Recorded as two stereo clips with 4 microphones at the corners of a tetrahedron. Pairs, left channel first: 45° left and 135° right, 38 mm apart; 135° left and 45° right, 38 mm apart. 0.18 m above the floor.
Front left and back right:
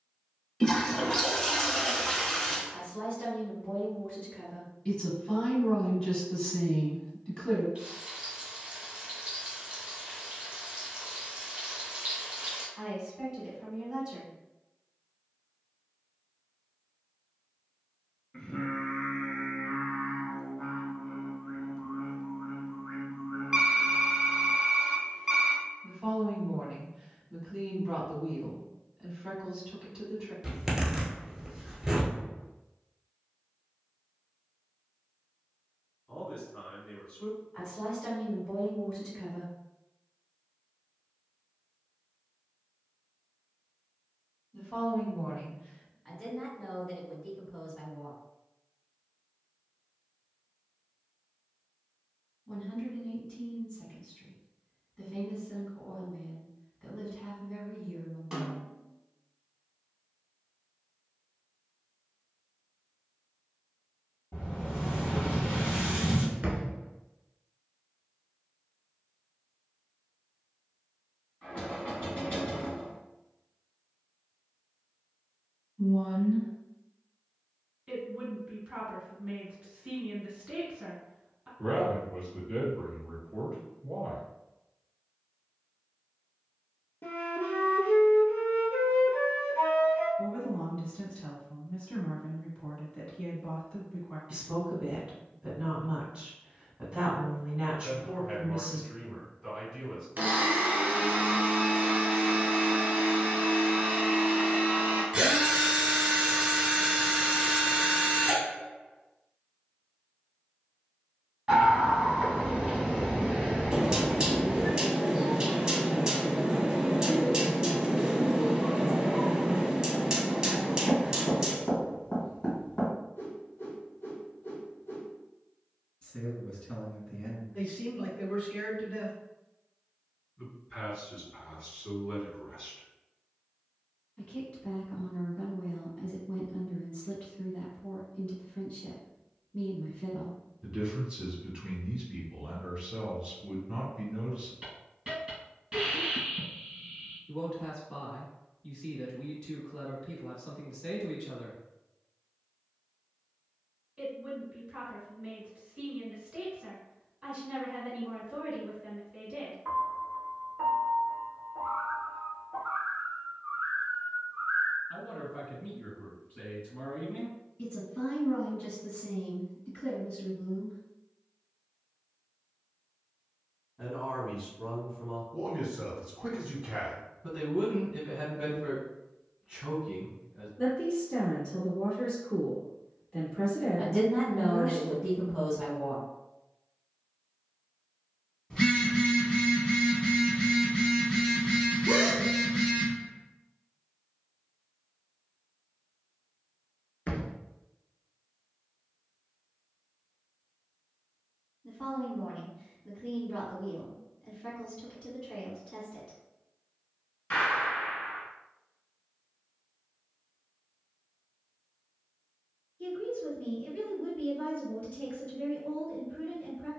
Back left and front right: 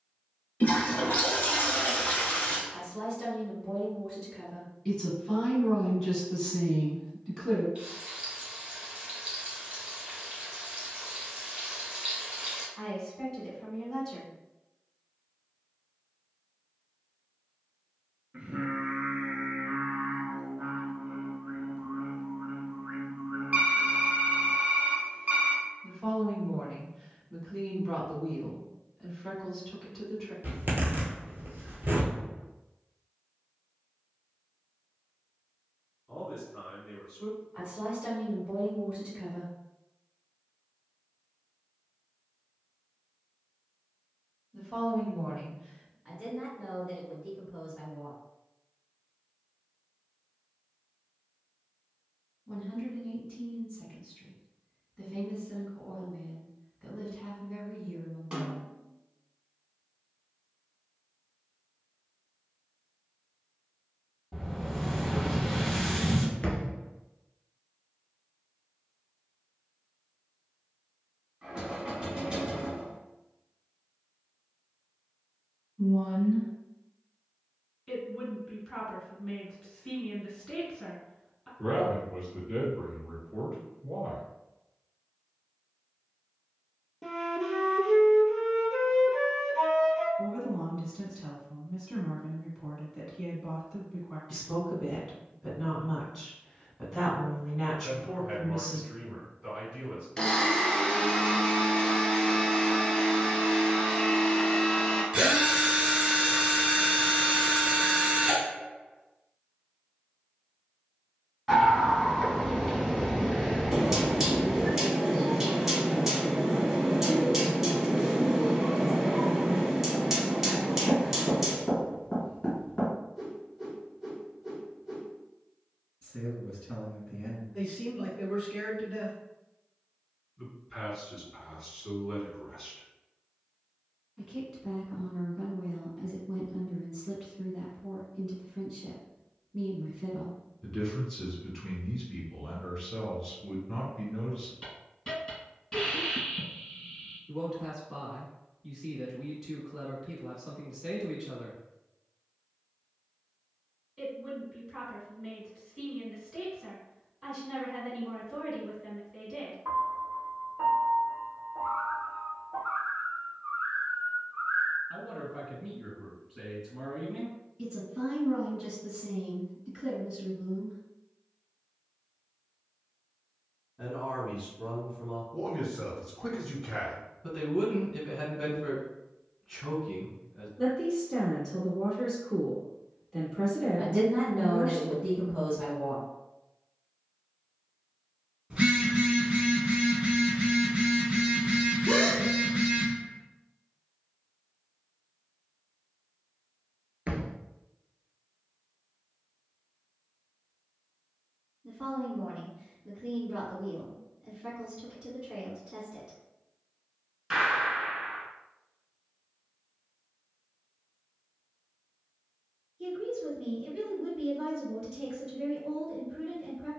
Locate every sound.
0.6 s a toilet flushing: 120° left, 0.7 m
2.7 s a woman speaking: 40° left, 1.9 m
4.8 s a woman speaking: 85° left, 1.1 m
7.8 s frying: 85° right, 1.1 m
12.8 s a woman speaking: 160° right, 1.1 m
18.3 s singing: 15° right, 0.6 m
23.5 s typing on a keyboard: 65° right, 0.6 m
25.8 s a woman speaking: 160° right, 1.1 m
30.4 s a zipper: 55° right, 0.8 m
36.1 s a man speaking: 55° left, 1.9 m
37.5 s a woman speaking: 15° right, 1.2 m
44.5 s a woman speaking: 35° left, 1.6 m
46.0 s a woman speaking: 5° right, 1.7 m
52.5 s a woman speaking: 85° left, 1.9 m
58.3 s a snare drum: 75° right, 1.0 m
64.3 s an explosion: 55° left, 0.9 m
66.4 s a thud: 175° right, 0.8 m
71.4 s knocking: 10° left, 1.6 m
75.8 s a woman speaking: 115° left, 1.0 m
77.9 s a woman speaking: 155° right, 1.4 m
81.6 s a man speaking: 30° left, 1.5 m
87.0 s a flute: 50° left, 0.6 m
90.2 s a woman speaking: 65° left, 1.2 m
94.3 s a woman speaking: 135° right, 1.3 m
97.8 s a man speaking: 15° right, 1.7 m
100.2 s a blender: 160° right, 1.1 m
105.1 s a drill: 85° right, 0.8 m
111.5 s a scream: 130° right, 1.3 m
113.7 s knocking: 105° right, 0.7 m
120.5 s knocking: 95° left, 1.7 m
123.2 s a whoosh: 40° left, 1.1 m
126.0 s a man speaking: 100° left, 1.9 m
127.5 s a man speaking: 55° left, 1.8 m
130.4 s a man speaking: 40° left, 2.0 m
134.2 s a woman speaking: 40° left, 1.2 m
140.6 s a man speaking: 155° right, 1.1 m
144.6 s a hiss: 170° right, 1.8 m
147.3 s a man speaking: 25° left, 1.1 m
154.0 s a woman speaking: 100° right, 1.1 m
159.7 s a piano: 60° right, 0.8 m
161.6 s a bird: 125° right, 1.5 m
164.9 s a man speaking: 30° left, 2.0 m
167.6 s a woman speaking: 25° left, 1.9 m
173.8 s a man speaking: 25° right, 1.8 m
175.3 s a man speaking: 155° right, 1.2 m
177.2 s a man speaking: 150° right, 1.6 m
180.6 s a woman speaking: 55° left, 1.1 m
183.8 s a woman speaking: 50° right, 1.7 m
188.5 s a phone buzzing: straight ahead, 1.0 m
191.9 s a gasp: straight behind, 0.5 m
197.1 s a thud: 5° left, 0.6 m
201.6 s a woman speaking: 5° left, 1.8 m
207.3 s a gunshot: 25° left, 1.0 m
212.8 s a woman speaking: 25° left, 1.7 m